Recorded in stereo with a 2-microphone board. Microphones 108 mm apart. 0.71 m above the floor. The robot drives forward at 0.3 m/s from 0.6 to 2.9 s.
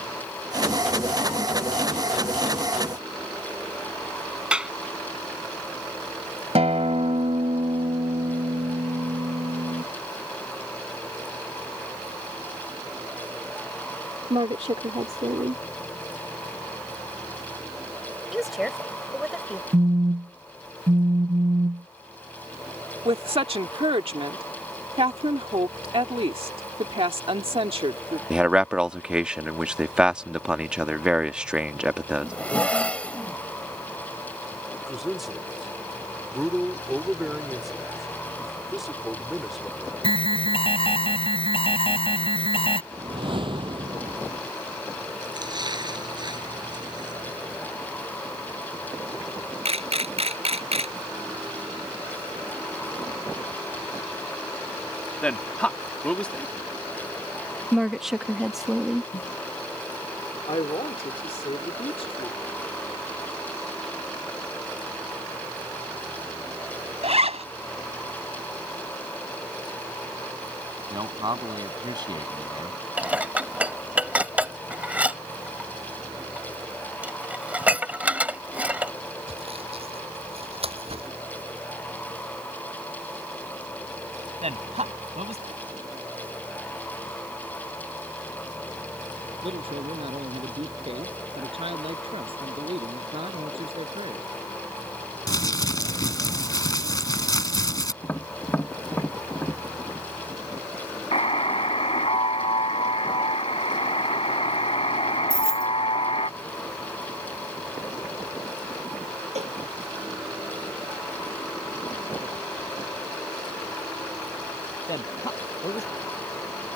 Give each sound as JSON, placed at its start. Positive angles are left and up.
{"t": 4.5, "sound": "a clap", "side_deg": -10}
{"t": 6.5, "sound": "a guitar", "side_deg": -70}
{"t": 14.3, "sound": "a woman speaking", "side_deg": -60}
{"t": 18.3, "sound": "a woman speaking", "side_deg": 0}
{"t": 19.7, "sound": "a phone buzzing", "side_deg": -40}
{"t": 23.1, "sound": "a woman speaking", "side_deg": -60}
{"t": 28.3, "sound": "a man speaking", "side_deg": -10}
{"t": 32.1, "sound": "a zipper", "side_deg": 10}
{"t": 34.8, "sound": "a man speaking", "side_deg": -5}
{"t": 40.0, "sound": "an alarm", "side_deg": 60}
{"t": 42.9, "sound": "a whoosh", "side_deg": -50}
{"t": 45.2, "sound": "a splash", "side_deg": -40}
{"t": 49.6, "sound": "a camera shutter", "side_deg": -70}
{"t": 55.2, "sound": "a man speaking", "side_deg": 10}
{"t": 57.7, "sound": "a woman speaking", "side_deg": -5}
{"t": 59.1, "sound": "a snare drum", "side_deg": 65}
{"t": 60.5, "sound": "a man speaking", "side_deg": 60}
{"t": 67.0, "sound": "a zipper", "side_deg": -70}
{"t": 70.9, "sound": "a man speaking", "side_deg": -40}
{"t": 73.0, "sound": "dishes clattering", "side_deg": -15}
{"t": 79.3, "sound": "sawing", "side_deg": -60}
{"t": 84.4, "sound": "a man speaking", "side_deg": -85}
{"t": 89.4, "sound": "a man speaking", "side_deg": -60}
{"t": 95.3, "sound": "crumpling", "side_deg": 35}
{"t": 98.0, "sound": "tapping", "side_deg": 15}
{"t": 101.1, "sound": "a buzzer", "side_deg": 60}
{"t": 105.3, "sound": "keys jangling", "side_deg": -25}
{"t": 109.3, "sound": "a cowbell", "side_deg": -85}
{"t": 114.9, "sound": "a man speaking", "side_deg": 30}